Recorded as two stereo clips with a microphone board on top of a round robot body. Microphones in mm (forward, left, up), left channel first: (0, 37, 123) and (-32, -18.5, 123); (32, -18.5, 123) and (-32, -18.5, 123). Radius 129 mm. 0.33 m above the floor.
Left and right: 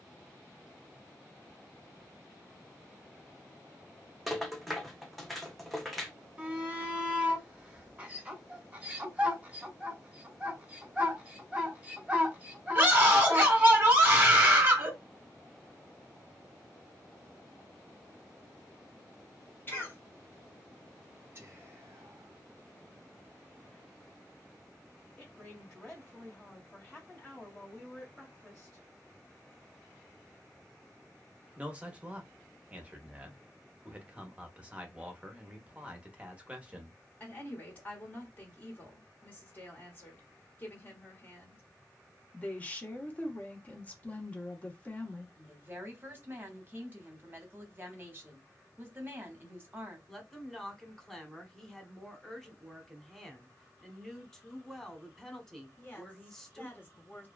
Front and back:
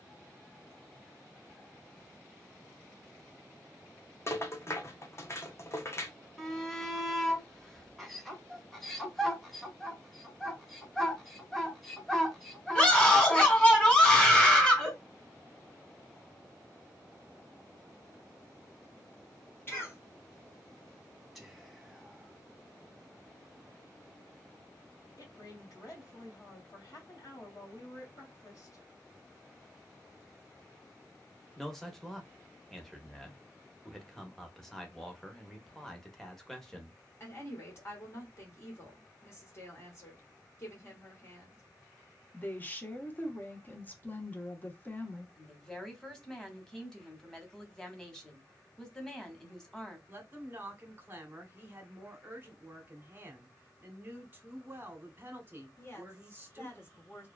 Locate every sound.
4.3 s a rattle: 30° right, 0.9 m
6.4 s a shout: 80° right, 1.1 m
12.8 s a scream: 65° right, 1.5 m
19.7 s a cough: 25° left, 1.7 m
21.4 s whispering: 90° right, 1.1 m
25.2 s a woman speaking: 15° right, 1.7 m
31.6 s a man speaking: 80° right, 1.0 m
37.2 s a woman speaking: 5° left, 1.9 m
42.3 s a woman speaking: 25° left, 1.0 m
45.4 s a woman speaking: 80° right, 1.2 m
50.1 s a woman speaking: 140° left, 1.1 m
55.8 s a woman speaking: 15° left, 1.4 m